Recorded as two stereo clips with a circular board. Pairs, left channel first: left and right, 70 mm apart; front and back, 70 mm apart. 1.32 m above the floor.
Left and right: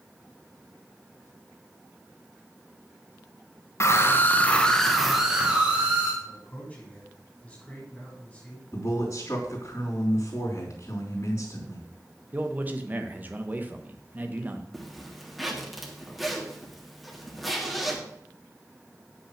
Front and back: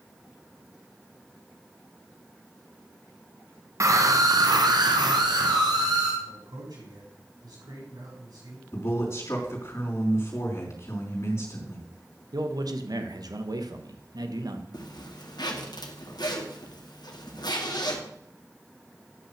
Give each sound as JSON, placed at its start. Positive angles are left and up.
{"t": 3.8, "sound": "a scream", "azimuth_deg": 140, "distance_m": 1.3}
{"t": 6.2, "sound": "a man speaking", "azimuth_deg": 165, "distance_m": 6.5}
{"t": 8.7, "sound": "a man speaking", "azimuth_deg": 40, "distance_m": 3.0}
{"t": 12.3, "sound": "a man speaking", "azimuth_deg": -155, "distance_m": 1.3}
{"t": 14.7, "sound": "a zipper", "azimuth_deg": 0, "distance_m": 1.7}